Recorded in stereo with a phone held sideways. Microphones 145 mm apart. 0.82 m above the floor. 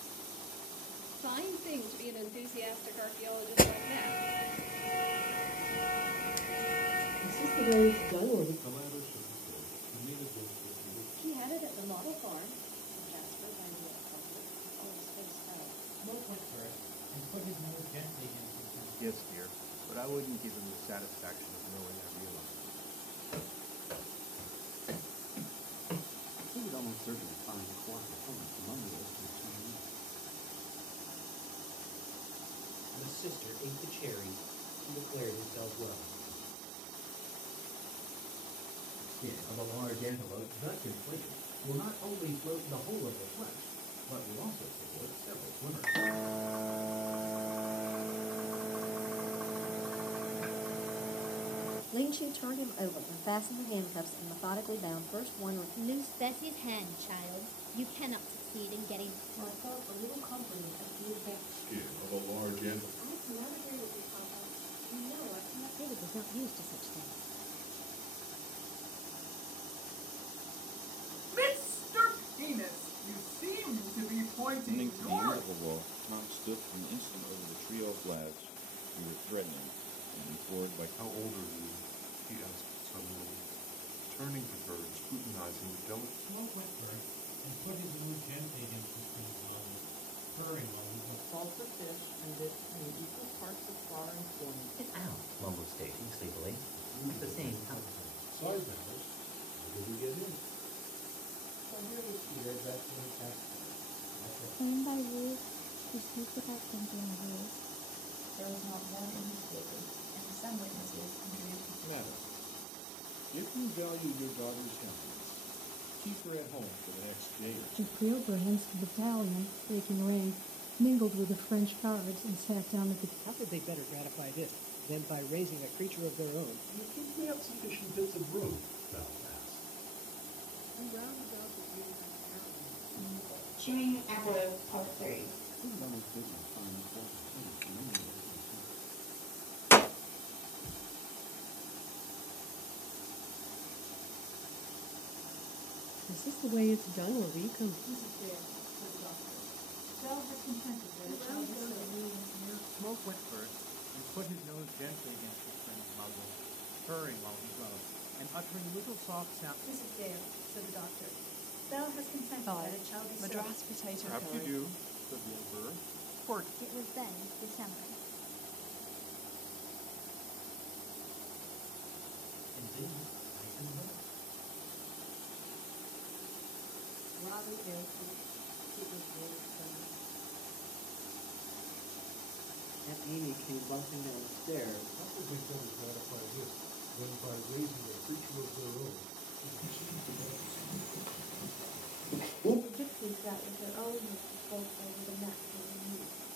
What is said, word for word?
Fine thing to be an enthusiastic archaeologist like that. Is this the way it's done, or the He had it at the model farm in Jasper by the apartment. All spaced out. Look went first and put his nose gently against the center. Yes, dear, but I wouldn't give him the satisfaction of knowing I realized. He would almost certainly find quite a promise among the rest of the Chinese. The sister ate the cherries and declared herself well. Skin of a large antelope thus inflated will not only float the whole of the flesh, but will also support several swimmers. Ling Chu turned him over and fastened the handcuffs and methodically bound first one. Loose Bessie's hand, child. You cannot succeed in getting. I felt a little comforted as you back. Skin of a large antelope. I cannot agree with you, Papa. You know I cannot. David was not used to such things. Mister Penis, you seem to be pointing north. Coming to the end of the wall, Tom stood for an instant over the trio of lads who were threatening and implored by. How old are you? He asked suddenly, turning to her and scrutinizing the delicate. Smoke went first and put his nose gently against his friend's mouth, purring while he was salt of fish and it in equal parts of flour and corn. Get out, mumbled Stacy sleepily, at the same time. Sorry, fellas. How did we get in? So here was Peter dressed in his backpack. Playing by rules, to speak without thinking of rules. There was not one in his favor, and some witnesses introduced him. Madam, if you value your daughter's happiness, keep her at home for the next day or two. The Pilgrims battalion, taking rank, mingled with the French guards and sat down at the... How could they better gratify this than by raising a creature of their own? You think we have sufficient bits of room, Val asked. We rounded out the beautiful mountains. Chewing apple part three. Is this the way it's done, or we come? This is there, for the doctor. Bell has consented that it shall be so. Smoke went first, and put his nose gently against his friend's muzzle, purring while he rode, and uttering little soft sounds. This is there, said the doctor. Bell has consented oh, that it shall be so. Madras potato curry. Perhaps you do, said the Emperor. Pork. It was then December. Indeed, I can know. Robin answered, it was very funny. Aunt Amy came bumping downstairs. How could they better gratify this than by raising a creature of their own? The gypsy sat with her own disposal over the map for the news.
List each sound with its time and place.
1.2 s a woman speaking: 70° right (ahead or behind), 1.9 m
3.6 s an alarm: 65° left (ahead or behind), 0.7 m
7.2 s a woman speaking: 50° left (ahead or behind), 3 m
8.6 s a man speaking: 35° left (ahead or behind), 1.8 m
11.2 s a woman speaking: 50° right (ahead or behind), 2.0 m
15.9 s a man speaking: 45° right (ahead or behind), 3.5 m
19.0 s a man speaking: 20° right (ahead or behind), 0.8 m
23.3 s running footsteps: 25° right (ahead or behind), 9 m; by 26.4 s 5° right (ahead or behind), 5 m
26.5 s a man speaking: 30° left (ahead or behind), 1.1 m
32.9 s a man speaking: 60° left (ahead or behind), 3 m
39.0 s a man speaking: 25° right (ahead or behind), 5 m
45.8 s a microwave: 5° right (ahead or behind), 0.6 m
51.9 s a woman speaking: 30° left (ahead or behind), 1.2 m
55.8 s a woman speaking: 55° right (ahead or behind), 0.9 m
59.4 s a woman speaking: 10° right (ahead or behind), 7 m
61.5 s a man speaking: 70° right (ahead or behind), 2.5 m
63.0 s a woman speaking: 40° right (ahead or behind), 3 m
65.8 s a woman speaking: centre (ahead or behind), 0.8 m
71.3 s a shout: 15° right (ahead or behind), 1.4 m
74.7 s a man speaking: 55° right (ahead or behind), 0.7 m
81.0 s a man speaking: centre (ahead or behind), 1.6 m
86.2 s a man speaking: 65° right (ahead or behind), 4.5 m
91.3 s a woman speaking: 25° left (ahead or behind), 2.5 m
94.8 s a man speaking: 5° right (ahead or behind), 3.5 m
96.8 s a man speaking: 65° left (ahead or behind), 2.5 m
101.7 s a man speaking: 15° left (ahead or behind), 5 m
104.6 s a woman speaking: 40° left (ahead or behind), 0.5 m
108.4 s a woman speaking: centre (ahead or behind), 5.5 m
111.8 s a man speaking: 45° left (ahead or behind), 1.1 m
117.8 s a woman speaking: 30° right (ahead or behind), 0.7 m
123.2 s a man speaking: 45° right (ahead or behind), 0.6 m
126.7 s a man speaking: 60° left (ahead or behind), 9.5 m
130.8 s a woman speaking: 80° right, 1.6 m
132.9 s chewing: 50° left (ahead or behind), 1.4 m
135.6 s a man speaking: 65° left (ahead or behind), 1.2 m
137.6 s a gunshot: 15° left (ahead or behind), 0.8 m
140.6 s a thud: 70° left (ahead or behind), 3.5 m
146.1 s a woman speaking: 60° left (ahead or behind), 0.9 m
147.9 s a woman speaking: 40° left (ahead or behind), 7 m
151.1 s a woman speaking: 50° left (ahead or behind), 7.5 m
152.7 s a man speaking: 20° right (ahead or behind), 0.8 m
159.7 s a woman speaking: centre (ahead or behind), 4.5 m
162.5 s a woman speaking: 5° right (ahead or behind), 1.2 m
164.0 s a man speaking: 10° right (ahead or behind), 0.9 m
166.6 s a woman speaking: 20° right (ahead or behind), 1.1 m
172.6 s a man speaking: 20° left (ahead or behind), 4.5 m
177.2 s a woman speaking: 40° right (ahead or behind), 6 m
182.8 s a man speaking: 75° left (ahead or behind), 2 m
184.9 s a man speaking: 40° right (ahead or behind), 2.5 m
189.6 s a bird: 55° left (ahead or behind), 3 m
192.6 s a woman speaking: 15° left (ahead or behind), 1.8 m